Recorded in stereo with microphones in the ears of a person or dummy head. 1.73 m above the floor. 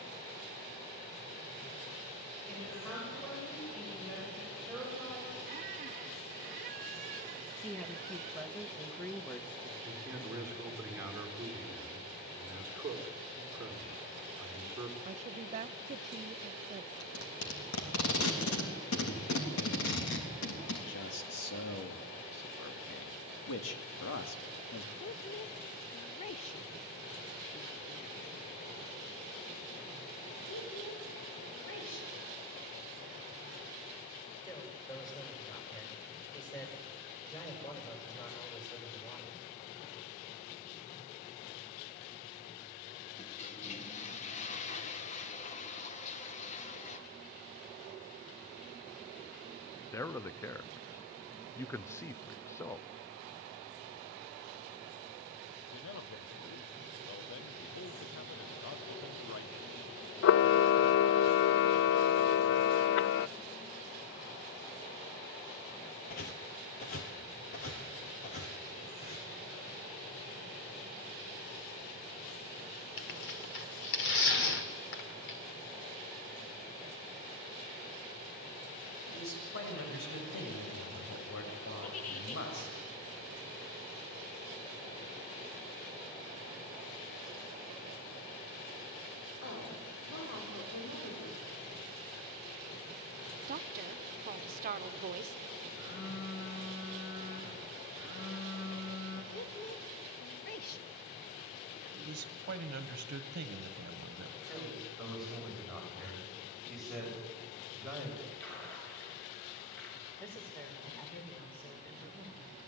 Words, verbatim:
He had a few pleasant and green words. We can't risk opening out our food again. And as cook, trust me, I am perfect. I shall be back to tea at six. Just so, superb cake. Which, for us, was goodness gracious. Still, there was nothing about him. He said, giant water bugs are not always living in water. There are the carrots. You can see for yourself. Well, then, behold the cabinet start looking bright. It's quite an understood thing that the public work, well, you must. Doctor, called a startled voice. Goodness gracious. It is quite an understood thing in the family, though. Still, there was no one to talk there. She said, giant. Missus Fairmont uttered an uncertain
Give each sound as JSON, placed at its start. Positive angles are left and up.
{"t": 2.5, "sound": "a woman speaking", "side_deg": 5, "distance_m": 10.0}
{"t": 5.5, "sound": "a squeak", "side_deg": -30, "distance_m": 1.2}
{"t": 7.6, "sound": "a woman speaking", "side_deg": 10, "distance_m": 1.5}
{"t": 9.8, "sound": "a man speaking", "side_deg": -15, "distance_m": 5.0}
{"t": 15.1, "sound": "a woman speaking", "side_deg": -40, "distance_m": 0.5}
{"t": 17.0, "sound": "tape being pulled", "side_deg": 70, "distance_m": 3.5}
{"t": 20.9, "sound": "a man speaking", "side_deg": 80, "distance_m": 3.0}
{"t": 25.0, "sound": "a woman speaking", "side_deg": 35, "distance_m": 0.8}
{"t": 30.5, "sound": "a woman speaking", "side_deg": 80, "distance_m": 8.0}
{"t": 34.4, "sound": "a man speaking", "side_deg": 25, "distance_m": 8.0}
{"t": 43.2, "sound": "a toilet flushing", "side_deg": 40, "distance_m": 2.0}
{"t": 49.9, "sound": "a man speaking", "side_deg": 15, "distance_m": 0.5}
{"t": 55.6, "sound": "a man speaking", "side_deg": 80, "distance_m": 1.3}
{"t": 60.2, "sound": "a camera shutter", "side_deg": 75, "distance_m": 0.5}
{"t": 66.1, "sound": "footsteps", "side_deg": 45, "distance_m": 2.5}
{"t": 73.0, "sound": "tearing paper", "side_deg": 55, "distance_m": 2.0}
{"t": 79.1, "sound": "a man speaking", "side_deg": 75, "distance_m": 7.0}
{"t": 81.8, "sound": "a giggle", "side_deg": 45, "distance_m": 1.9}
{"t": 89.4, "sound": "a woman speaking", "side_deg": 85, "distance_m": 6.5}
{"t": 93.5, "sound": "a woman speaking", "side_deg": -50, "distance_m": 1.1}
{"t": 95.8, "sound": "a phone buzzing", "side_deg": 55, "distance_m": 3.5}
{"t": 99.3, "sound": "a woman speaking", "side_deg": 55, "distance_m": 2.5}
{"t": 101.9, "sound": "a man speaking", "side_deg": -60, "distance_m": 1.7}
{"t": 104.5, "sound": "a man speaking", "side_deg": -5, "distance_m": 9.5}
{"t": 108.3, "sound": "a splash", "side_deg": 10, "distance_m": 9.0}
{"t": 110.2, "sound": "a woman speaking", "side_deg": 10, "distance_m": 5.5}